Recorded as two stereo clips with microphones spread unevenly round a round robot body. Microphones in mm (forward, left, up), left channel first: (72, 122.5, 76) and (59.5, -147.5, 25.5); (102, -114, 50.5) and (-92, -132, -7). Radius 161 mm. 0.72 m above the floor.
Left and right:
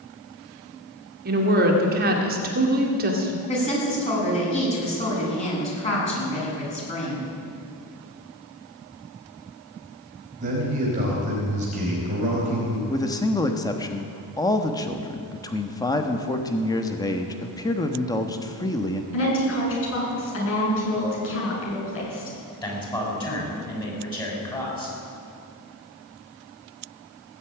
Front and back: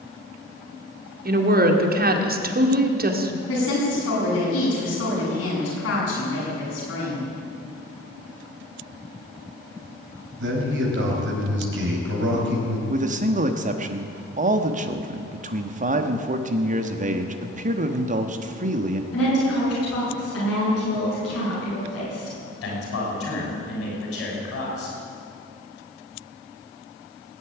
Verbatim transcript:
In a word, the cat is totally destitute. Her senses told her that each restorative hand was crouching, ready for the spring. Then he adopted and was gave Meraki. With a single exception, all the children between five and fourteen years of age appear to have indulged freely in many-colored cloths, a man killed cannot be replaced. Then his father returned and made for Charing Cross.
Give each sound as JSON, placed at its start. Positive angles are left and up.
{"t": 1.2, "sound": "a woman speaking", "azimuth_deg": -145, "distance_m": 1.8}
{"t": 3.5, "sound": "a woman speaking", "azimuth_deg": 20, "distance_m": 7.0}
{"t": 10.4, "sound": "a man speaking", "azimuth_deg": -155, "distance_m": 4.0}
{"t": 12.9, "sound": "a man speaking", "azimuth_deg": 170, "distance_m": 1.0}
{"t": 19.1, "sound": "a woman speaking", "azimuth_deg": 45, "distance_m": 7.0}
{"t": 22.6, "sound": "a man speaking", "azimuth_deg": 10, "distance_m": 6.5}